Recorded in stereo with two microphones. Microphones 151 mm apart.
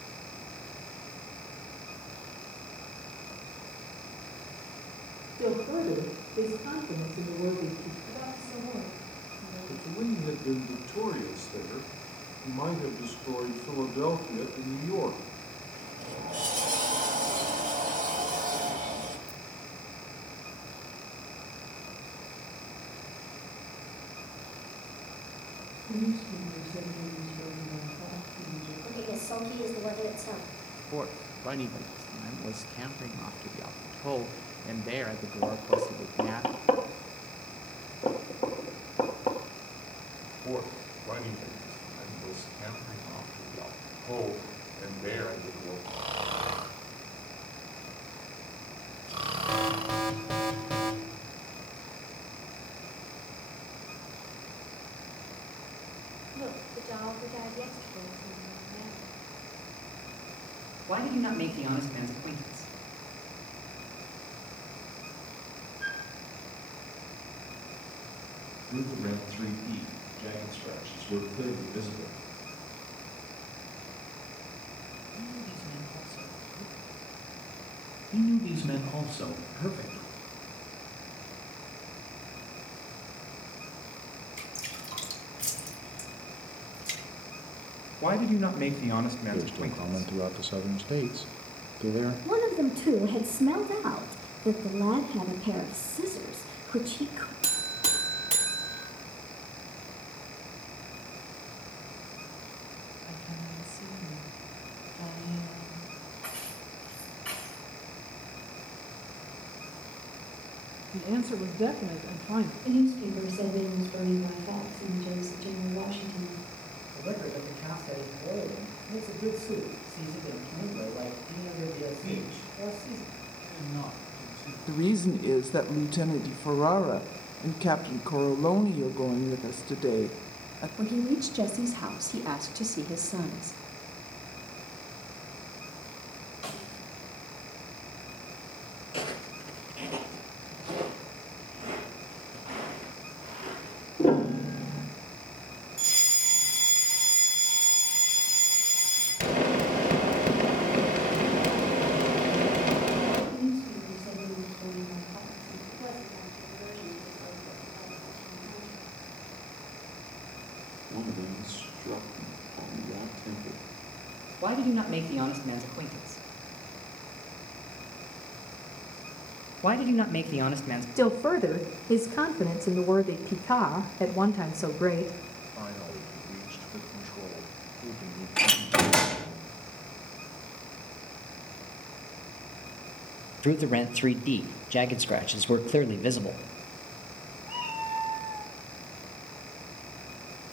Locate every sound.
5.4 s a woman speaking: 70° right (ahead or behind), 2.5 m
8.1 s a woman speaking: 25° right (ahead or behind), 4.5 m
9.7 s a man speaking: 50° left (ahead or behind), 3 m
15.7 s a sliding door: 60° right (ahead or behind), 1.3 m
19.3 s a ringtone: 55° left (ahead or behind), 5.5 m
25.9 s a woman speaking: 15° right (ahead or behind), 5 m
28.8 s a woman speaking: 25° left (ahead or behind), 4.5 m
30.7 s a man speaking: centre (ahead or behind), 0.6 m
35.4 s knocking: 50° left (ahead or behind), 1.1 m
40.2 s a man speaking: 15° left (ahead or behind), 2 m
45.9 s snoring: 40° right (ahead or behind), 0.8 m
49.5 s an alarm: centre (ahead or behind), 1.4 m
56.3 s a woman speaking: 25° right (ahead or behind), 3 m
60.9 s a man speaking: 55° right (ahead or behind), 2.5 m
65.8 s a flute: centre (ahead or behind), 7 m
68.7 s a man speaking: 25° right (ahead or behind), 6 m
75.2 s a man speaking: 75° left (ahead or behind), 4 m
78.1 s a man speaking: 40° left (ahead or behind), 1.2 m
84.4 s dripping: 60° left (ahead or behind), 2.5 m
88.0 s a man speaking: 75° left (ahead or behind), 1.2 m
89.3 s a man speaking: 35° right (ahead or behind), 0.6 m
92.2 s a woman speaking: 35° right (ahead or behind), 0.9 m
97.4 s a buzzer: 50° right (ahead or behind), 2.5 m
103.1 s a woman speaking: 55° left (ahead or behind), 1.4 m
106.2 s keys jangling: 5° left (ahead or behind), 6 m
110.9 s a woman speaking: 35° right (ahead or behind), 0.8 m
112.6 s a woman speaking: 60° right (ahead or behind), 4.5 m
117.0 s a man speaking: 25° right (ahead or behind), 4.5 m
122.0 s a man speaking: 65° left (ahead or behind), 5 m
124.7 s a woman speaking: 30° left (ahead or behind), 0.6 m
130.8 s a woman speaking: 25° right (ahead or behind), 1.1 m
136.4 s a snare drum: 50° left (ahead or behind), 1.6 m
138.9 s footsteps: 40° left (ahead or behind), 1.1 m; by 143.9 s 45° right (ahead or behind), 7 m
144.0 s a piano: 50° left (ahead or behind), 2.0 m
145.8 s a fire alarm: 40° right (ahead or behind), 7.5 m
149.2 s a pop: 65° right (ahead or behind), 3.5 m
153.3 s a woman speaking: 20° right (ahead or behind), 7.5 m
155.7 s a woman speaking: 30° right (ahead or behind), 7 m
160.9 s a man speaking: 70° right (ahead or behind), 1.7 m
164.4 s a man speaking: 45° right (ahead or behind), 1.5 m
169.6 s a man speaking: 60° left (ahead or behind), 0.8 m
171.0 s a woman speaking: 20° left (ahead or behind), 0.7 m
175.6 s a man speaking: 5° left (ahead or behind), 0.9 m
178.4 s a door slam: 5° left (ahead or behind), 0.7 m
183.4 s a man speaking: 55° left (ahead or behind), 0.6 m
187.5 s a cat meowing: 10° right (ahead or behind), 2.5 m